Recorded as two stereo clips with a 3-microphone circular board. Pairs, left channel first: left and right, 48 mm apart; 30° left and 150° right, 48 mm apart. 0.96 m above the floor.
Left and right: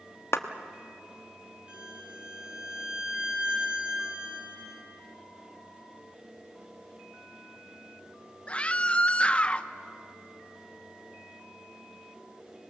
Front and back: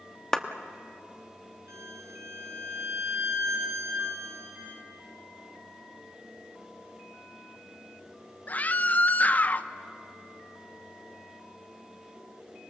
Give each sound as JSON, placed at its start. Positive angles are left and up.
{"t": 0.3, "sound": "a clap", "azimuth_deg": 110, "distance_m": 1.1}
{"t": 1.7, "sound": "a violin", "azimuth_deg": -155, "distance_m": 3.0}
{"t": 8.5, "sound": "a scream", "azimuth_deg": 45, "distance_m": 0.7}